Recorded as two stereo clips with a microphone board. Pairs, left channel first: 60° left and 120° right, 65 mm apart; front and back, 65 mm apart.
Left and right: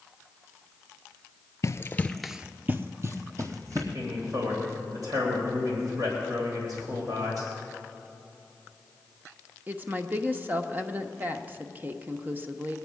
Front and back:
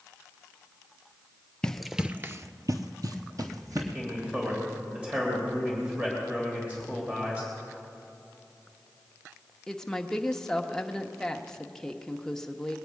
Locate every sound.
1.6 s running footsteps: 75° left, 0.7 m; by 3.8 s 155° right, 1.8 m
3.9 s a man speaking: 110° right, 3 m
9.7 s a woman speaking: 80° right, 0.9 m